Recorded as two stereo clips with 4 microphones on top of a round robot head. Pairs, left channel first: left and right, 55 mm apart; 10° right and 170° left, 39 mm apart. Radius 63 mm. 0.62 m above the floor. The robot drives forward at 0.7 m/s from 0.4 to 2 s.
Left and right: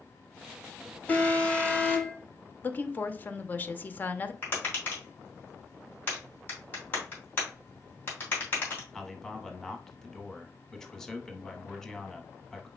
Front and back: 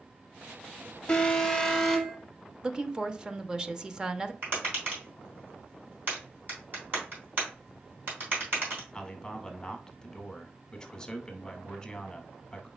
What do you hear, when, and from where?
1.1 s an alarm: 50° left, 1.6 m; by 2.2 s 95° left, 1.5 m
2.6 s a woman speaking: 115° left, 0.6 m
4.4 s tapping: 140° left, 2.5 m
8.9 s a man speaking: 25° left, 0.9 m